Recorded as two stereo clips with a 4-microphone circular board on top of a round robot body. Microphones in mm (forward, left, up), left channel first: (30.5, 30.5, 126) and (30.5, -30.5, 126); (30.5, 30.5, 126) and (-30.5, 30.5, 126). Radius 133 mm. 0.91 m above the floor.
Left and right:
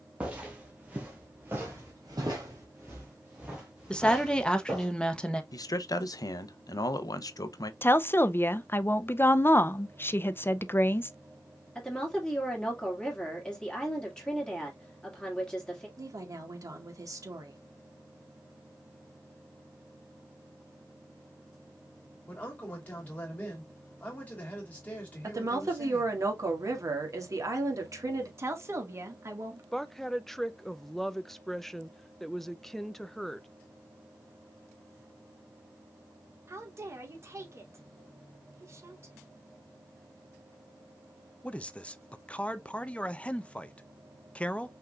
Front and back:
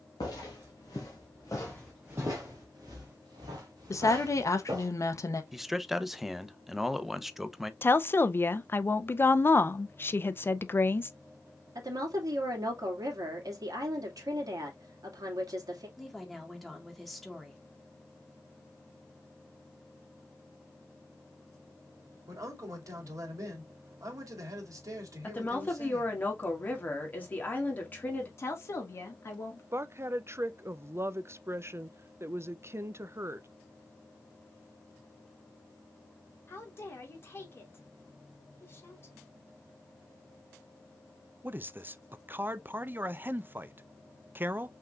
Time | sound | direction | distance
0.2 | footsteps | 20° right | 1.3 m
3.9 | a woman speaking | 15° left | 0.9 m
5.5 | a man speaking | 95° left | 0.8 m
7.8 | a woman speaking | 45° left | 0.6 m
11.8 | a woman speaking | 170° left | 2.5 m
16.0 | a woman speaking | 90° right | 1.6 m
22.3 | a man speaking | 155° left | 2.5 m
25.2 | a woman speaking | 60° right | 2.0 m
28.4 | a woman speaking | 45° right | 1.8 m
29.7 | a woman speaking | 175° left | 0.6 m
36.5 | a woman speaking | 50° right | 2 m
41.4 | a man speaking | 145° left | 0.7 m